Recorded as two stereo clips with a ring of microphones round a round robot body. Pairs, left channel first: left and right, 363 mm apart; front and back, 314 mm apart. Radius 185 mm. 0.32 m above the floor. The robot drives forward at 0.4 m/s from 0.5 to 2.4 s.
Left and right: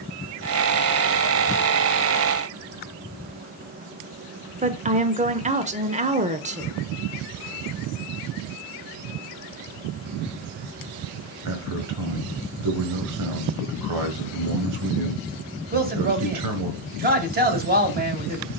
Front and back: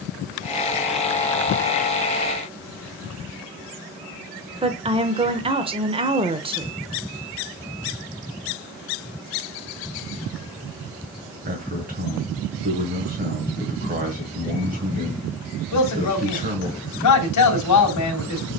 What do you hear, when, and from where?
4.6 s a woman speaking: 135° right, 1.0 m
11.4 s a man speaking: 120° right, 2 m
15.7 s a man speaking: 30° right, 2.5 m